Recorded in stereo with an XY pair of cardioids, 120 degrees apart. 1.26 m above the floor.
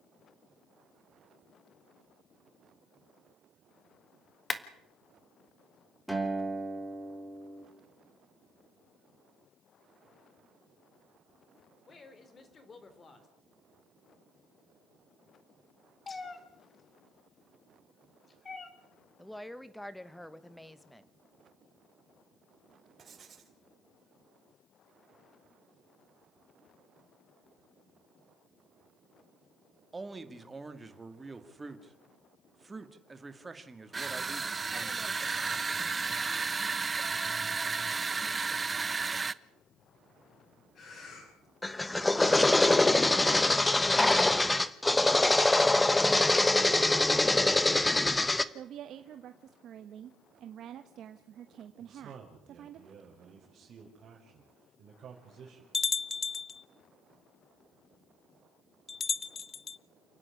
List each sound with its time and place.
4.5 s a clap: 20° left, 1.7 m
6.1 s a guitar: straight ahead, 4 m
11.9 s a woman speaking: 30° left, 3.5 m
16.1 s a cat meowing: 30° left, 2.5 m
19.2 s a woman speaking: 5° left, 1.4 m
23.0 s writing: 35° right, 3.5 m
29.9 s a man speaking: 15° right, 2 m
33.9 s crushing: 25° right, 0.7 m
39.4 s breathing: 45° left, 9 m
41.6 s a drill: 15° left, 1.0 m
48.5 s a woman speaking: 55° right, 1.2 m
51.8 s a man speaking: 40° right, 5 m
55.7 s a bell: 30° left, 0.7 m